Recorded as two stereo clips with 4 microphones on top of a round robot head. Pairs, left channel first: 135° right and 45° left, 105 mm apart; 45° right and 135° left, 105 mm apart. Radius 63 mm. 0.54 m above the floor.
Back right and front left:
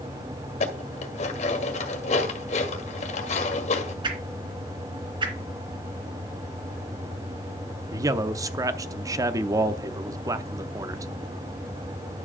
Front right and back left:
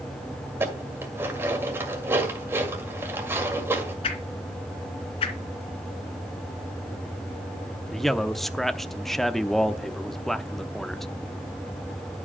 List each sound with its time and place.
0.6 s dishes clattering: 155° right, 1.8 m
4.0 s a whoosh: 5° right, 2 m
7.9 s a man speaking: 45° left, 0.7 m